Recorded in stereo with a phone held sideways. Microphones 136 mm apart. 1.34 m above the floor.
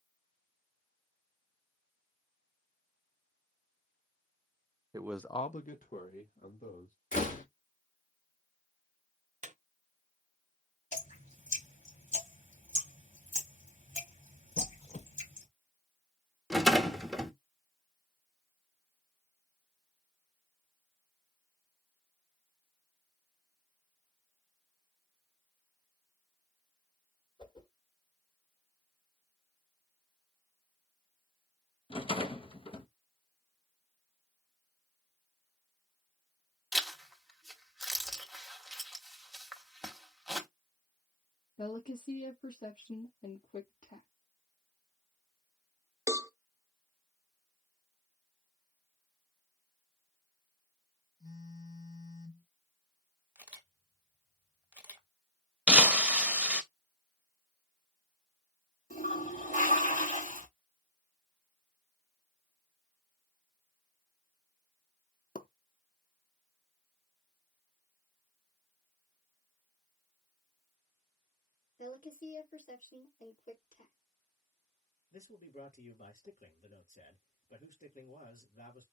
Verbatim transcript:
It was obligatory on those. Delicacy of perception and quick tact. Delicacy of perception and quick tact. This will be brought to you by Stickling, the note said, but who Stickling was, that was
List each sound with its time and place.
4.9 s a man speaking: 30° right (ahead or behind), 0.7 m; by 7.0 s 80° left, 2.5 m
7.1 s a door slam: 70° left (ahead or behind), 2.0 m
9.4 s a squeak: 60° right (ahead or behind), 0.5 m
10.9 s dripping: 70° left (ahead or behind), 3 m
14.6 s a squeak: 55° left (ahead or behind), 0.5 m
16.5 s a rattle: centre (ahead or behind), 1.1 m
27.4 s a whoosh: 35° left (ahead or behind), 1.1 m
31.9 s a rattle: 40° left (ahead or behind), 0.9 m
36.7 s a zipper: centre (ahead or behind), 1.0 m
41.6 s a woman speaking: 65° left (ahead or behind), 1.3 m
46.1 s a cowbell: 20° right (ahead or behind), 0.5 m
51.2 s a phone buzzing: 65° left (ahead or behind), 3 m
53.4 s a camera shutter: 15° right (ahead or behind), 1.2 m
55.7 s breaking glass: 10° right (ahead or behind), 0.7 m
58.9 s a toilet flushing: 85° left, 3 m
65.3 s a pop: 80° left, 0.8 m
71.8 s a woman speaking: 70° left (ahead or behind), 2 m
75.1 s a man speaking: 75° left (ahead or behind), 3 m